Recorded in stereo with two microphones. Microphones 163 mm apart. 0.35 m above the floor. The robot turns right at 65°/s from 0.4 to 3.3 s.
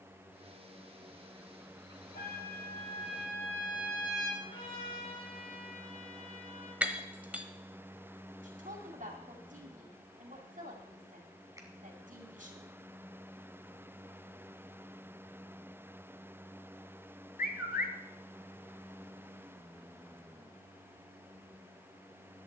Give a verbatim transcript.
She told him about Pope Dinky and what Philip had said, that Dinky...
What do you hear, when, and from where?
2.1 s a trumpet: 80° left, 4.5 m; by 4.3 s 155° left, 4.5 m
4.4 s a trumpet: 35° left (ahead or behind), 9.5 m
6.8 s breaking glass: 10° right (ahead or behind), 1.1 m
8.4 s a woman speaking: 55° right (ahead or behind), 2.5 m
11.6 s a finger snap: 20° right (ahead or behind), 2 m
17.4 s a bird: 75° left (ahead or behind), 1.1 m